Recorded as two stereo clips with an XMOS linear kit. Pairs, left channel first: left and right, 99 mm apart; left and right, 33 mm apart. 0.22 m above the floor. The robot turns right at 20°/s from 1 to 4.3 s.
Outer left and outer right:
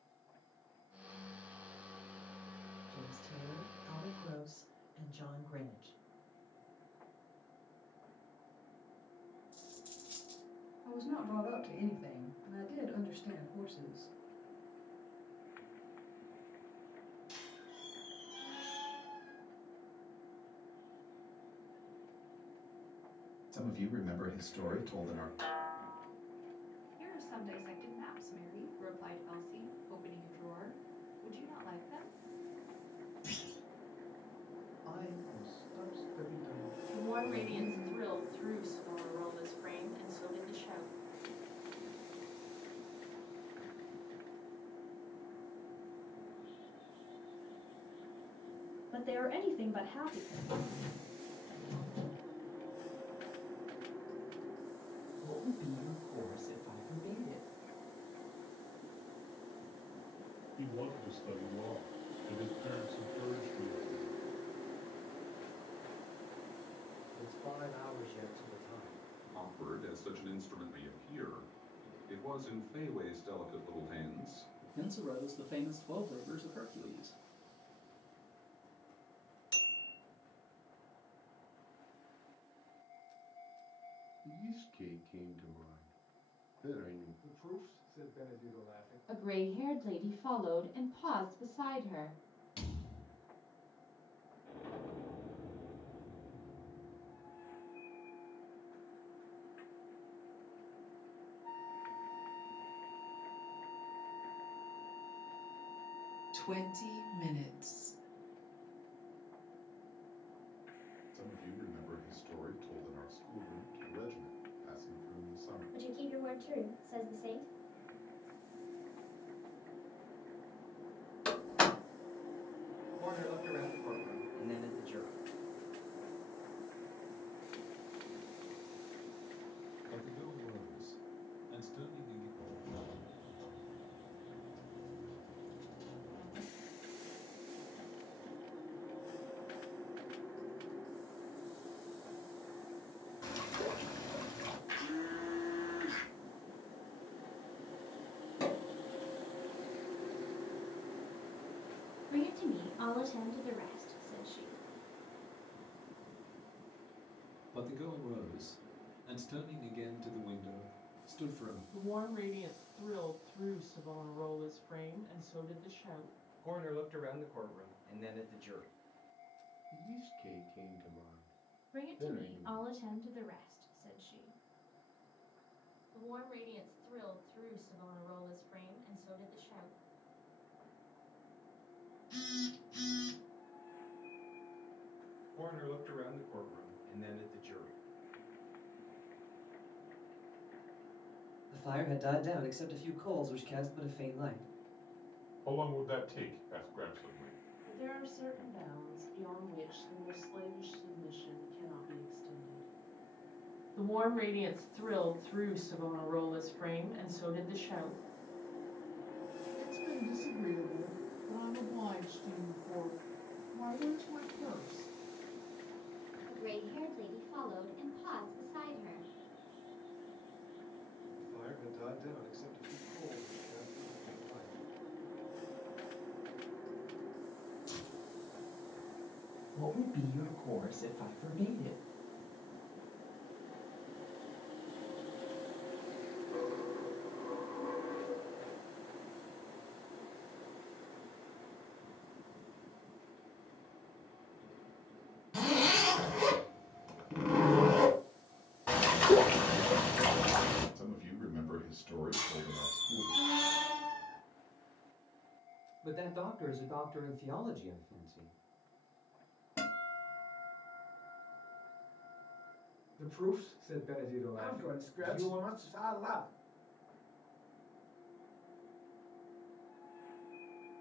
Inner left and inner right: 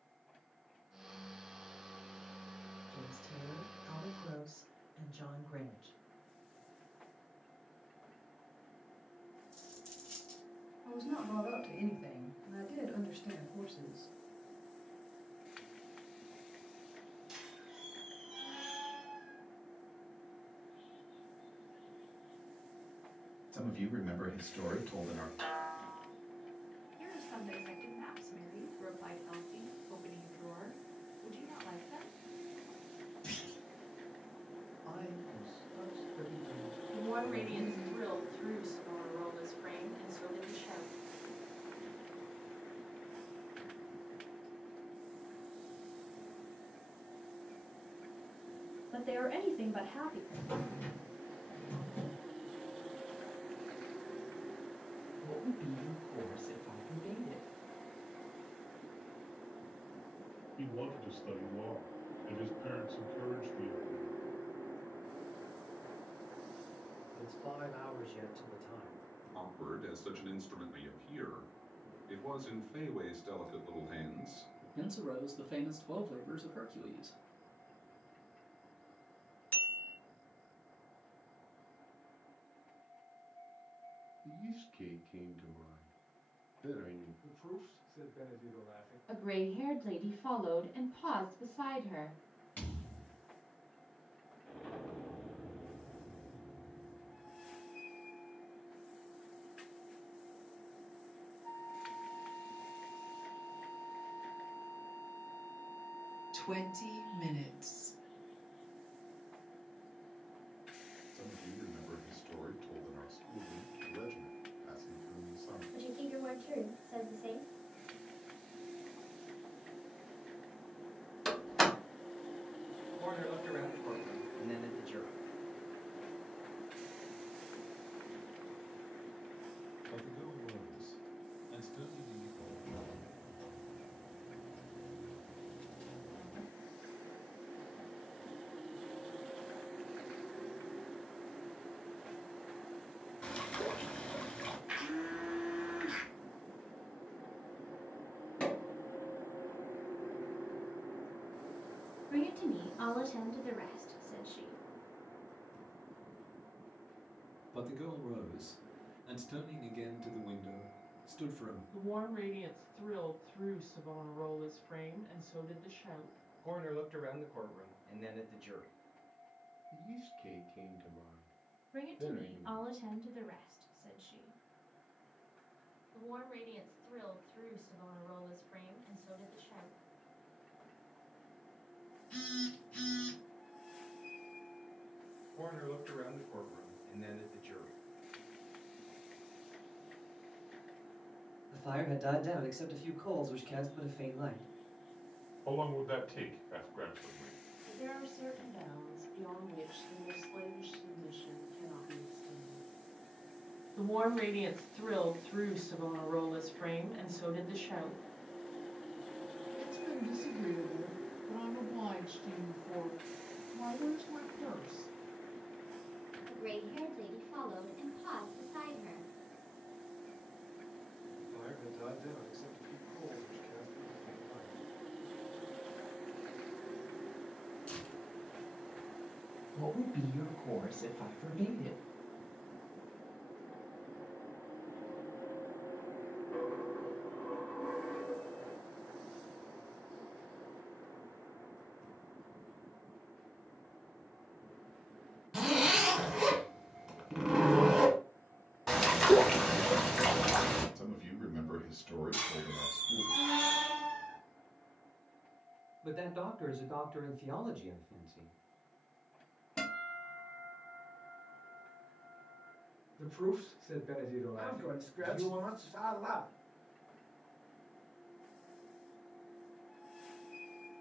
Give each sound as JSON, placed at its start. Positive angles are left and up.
{"t": 2.9, "sound": "a woman speaking", "side_deg": -10, "distance_m": 1.8}
{"t": 9.5, "sound": "a dropped coin", "side_deg": 15, "distance_m": 0.8}
{"t": 10.8, "sound": "a woman speaking", "side_deg": 15, "distance_m": 1.2}
{"t": 17.3, "sound": "a squeak", "side_deg": -10, "distance_m": 0.9}
{"t": 23.5, "sound": "a man speaking", "side_deg": 40, "distance_m": 1.4}
{"t": 25.4, "sound": "a snare drum", "side_deg": 25, "distance_m": 1.9}
{"t": 27.0, "sound": "a woman speaking", "side_deg": 20, "distance_m": 1.3}
{"t": 33.2, "sound": "a clunk", "side_deg": 25, "distance_m": 1.4}
{"t": 34.9, "sound": "a man speaking", "side_deg": -15, "distance_m": 1.2}
{"t": 36.9, "sound": "a woman speaking", "side_deg": 0, "distance_m": 1.0}
{"t": 48.9, "sound": "a woman speaking", "side_deg": -15, "distance_m": 1.2}
{"t": 50.3, "sound": "a drawer", "side_deg": 65, "distance_m": 1.8}
{"t": 55.2, "sound": "a woman speaking", "side_deg": 30, "distance_m": 1.8}
{"t": 60.6, "sound": "a man speaking", "side_deg": 40, "distance_m": 1.1}
{"t": 67.1, "sound": "a man speaking", "side_deg": 15, "distance_m": 1.3}
{"t": 69.3, "sound": "a man speaking", "side_deg": 5, "distance_m": 1.1}
{"t": 74.8, "sound": "a man speaking", "side_deg": -25, "distance_m": 1.2}
{"t": 79.5, "sound": "a bell", "side_deg": 50, "distance_m": 1.9}
{"t": 84.2, "sound": "a man speaking", "side_deg": -20, "distance_m": 1.5}
{"t": 87.2, "sound": "a man speaking", "side_deg": 15, "distance_m": 1.4}
{"t": 89.1, "sound": "a woman speaking", "side_deg": 40, "distance_m": 1.3}
{"t": 92.6, "sound": "a thud", "side_deg": 65, "distance_m": 1.2}
{"t": 94.5, "sound": "an explosion", "side_deg": 20, "distance_m": 0.8}
{"t": 101.4, "sound": "a flute", "side_deg": 65, "distance_m": 0.7}
{"t": 106.3, "sound": "a woman speaking", "side_deg": 15, "distance_m": 1.1}
{"t": 111.1, "sound": "a man speaking", "side_deg": 20, "distance_m": 1.0}
{"t": 115.7, "sound": "a woman speaking", "side_deg": -25, "distance_m": 1.0}
{"t": 121.2, "sound": "a door slam", "side_deg": 10, "distance_m": 0.7}
{"t": 123.0, "sound": "a man speaking", "side_deg": -10, "distance_m": 1.5}
{"t": 129.9, "sound": "a man speaking", "side_deg": 25, "distance_m": 1.0}
{"t": 132.4, "sound": "a cupboard door", "side_deg": 40, "distance_m": 1.4}
{"t": 143.2, "sound": "a bird", "side_deg": 35, "distance_m": 0.6}
{"t": 144.7, "sound": "a blender", "side_deg": -30, "distance_m": 0.9}
{"t": 148.4, "sound": "a pop", "side_deg": 40, "distance_m": 1.4}
{"t": 152.1, "sound": "a woman speaking", "side_deg": 55, "distance_m": 1.8}
{"t": 157.5, "sound": "a man speaking", "side_deg": -10, "distance_m": 1.4}
{"t": 161.7, "sound": "a woman speaking", "side_deg": 30, "distance_m": 2.0}
{"t": 166.4, "sound": "a man speaking", "side_deg": -5, "distance_m": 1.4}
{"t": 169.7, "sound": "a man speaking", "side_deg": -20, "distance_m": 1.5}
{"t": 171.7, "sound": "a woman speaking", "side_deg": -20, "distance_m": 1.2}
{"t": 175.9, "sound": "a woman speaking", "side_deg": 40, "distance_m": 1.9}
{"t": 182.1, "sound": "a phone buzzing", "side_deg": 45, "distance_m": 1.4}
{"t": 185.3, "sound": "a man speaking", "side_deg": 30, "distance_m": 1.5}
{"t": 191.5, "sound": "a man speaking", "side_deg": -5, "distance_m": 1.1}
{"t": 195.4, "sound": "a man speaking", "side_deg": 35, "distance_m": 1.3}
{"t": 197.7, "sound": "a woman speaking", "side_deg": 5, "distance_m": 1.0}
{"t": 203.8, "sound": "a woman speaking", "side_deg": 25, "distance_m": 1.4}
{"t": 209.6, "sound": "a woman speaking", "side_deg": -20, "distance_m": 1.1}
{"t": 216.3, "sound": "a woman speaking", "side_deg": -20, "distance_m": 1.3}
{"t": 221.2, "sound": "a man speaking", "side_deg": 5, "distance_m": 0.9}
{"t": 227.7, "sound": "tearing paper", "side_deg": 40, "distance_m": 0.7}
{"t": 229.6, "sound": "a woman speaking", "side_deg": 25, "distance_m": 1.2}
{"t": 236.3, "sound": "a dropped coin", "side_deg": 60, "distance_m": 0.7}
{"t": 245.3, "sound": "a zipper", "side_deg": -10, "distance_m": 1.1}
{"t": 248.7, "sound": "a bird", "side_deg": 15, "distance_m": 0.9}
{"t": 250.8, "sound": "a man speaking", "side_deg": -15, "distance_m": 1.5}
{"t": 252.1, "sound": "a squeak", "side_deg": 65, "distance_m": 1.3}
{"t": 255.8, "sound": "a man speaking", "side_deg": -35, "distance_m": 1.2}
{"t": 259.6, "sound": "a guitar", "side_deg": 20, "distance_m": 0.6}
{"t": 263.0, "sound": "a man speaking", "side_deg": -10, "distance_m": 1.7}
{"t": 264.4, "sound": "a man speaking", "side_deg": -20, "distance_m": 1.4}